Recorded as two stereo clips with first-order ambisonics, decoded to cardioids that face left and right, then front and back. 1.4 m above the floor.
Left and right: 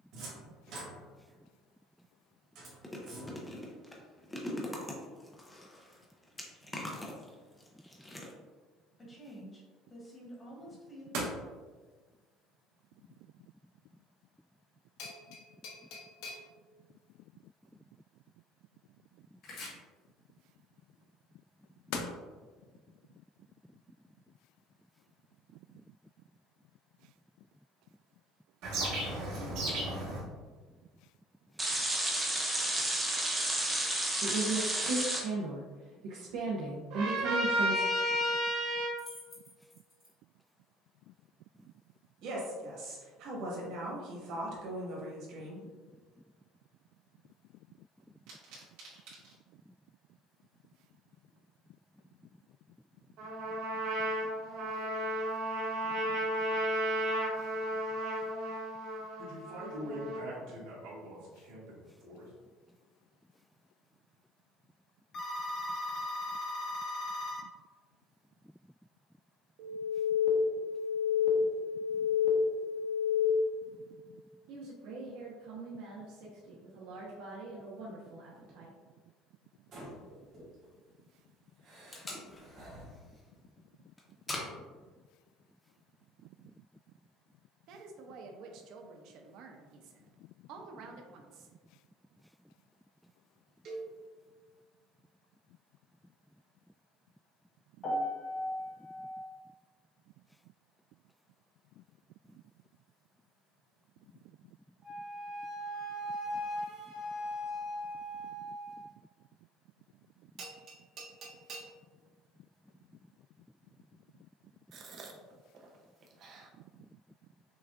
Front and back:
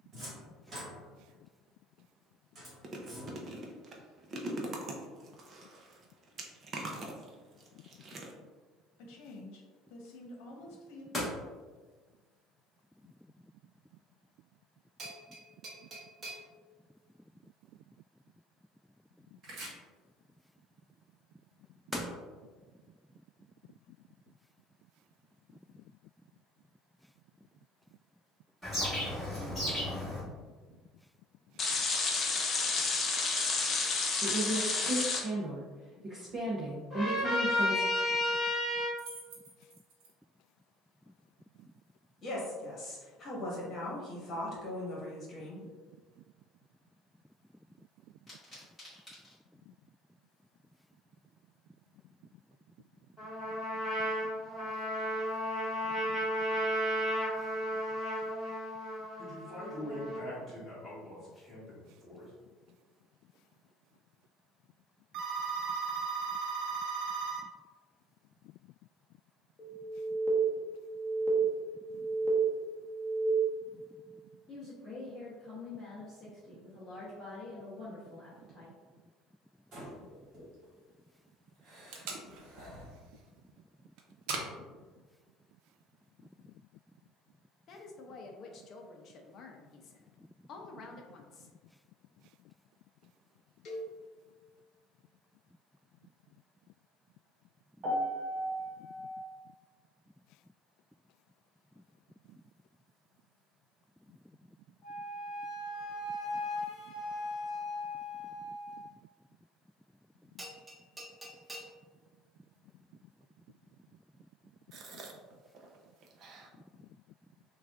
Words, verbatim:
A change that seemed almost the It was an escaped handler, expanding and becoming trans- Yes, yes. How was it now, he thought, going over his dream. Did you find your way back to the outlaws' camp in the forest? He was a gray-haired, comely man of sixty, with a large body and a wonderful appetite. That is the way in which children should learn, he said, all around at once.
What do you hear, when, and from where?
0.1 s a cupboard door: 120° right, 1.7 m
2.8 s chewing: 165° left, 0.5 m
9.0 s a woman speaking: 15° left, 0.9 m
11.1 s a door slam: 80° right, 1.0 m
15.0 s a bell: 115° left, 0.9 m
19.4 s chopping: 135° left, 1.3 m
21.9 s a door slam: 85° left, 0.5 m
28.6 s a bird: 95° right, 1.7 m
31.6 s frying: 25° right, 0.5 m
34.2 s a woman speaking: 115° right, 0.6 m
36.9 s a trumpet: 80° right, 1.2 m
39.0 s keys jangling: 165° left, 0.9 m
42.2 s a woman speaking: 60° right, 1.4 m
48.3 s a pop: 85° right, 1.8 m
53.2 s a trumpet: 95° right, 2.0 m
59.2 s a man speaking: 85° right, 1.7 m
65.1 s a phone ringing: 150° left, 0.7 m
69.6 s an alarm: 65° right, 0.7 m
74.5 s a woman speaking: 75° right, 0.8 m
79.7 s breathing: 135° right, 1.5 m
81.9 s tape being pulled: 165° left, 0.7 m
87.7 s a woman speaking: 55° right, 0.6 m
93.7 s a cowbell: 45° right, 0.8 m
97.8 s a piano: 145° left, 1.7 m
104.8 s a flute: 55° right, 1.4 m
110.4 s a bell: 105° right, 0.7 m
114.7 s a gasp: 135° right, 0.5 m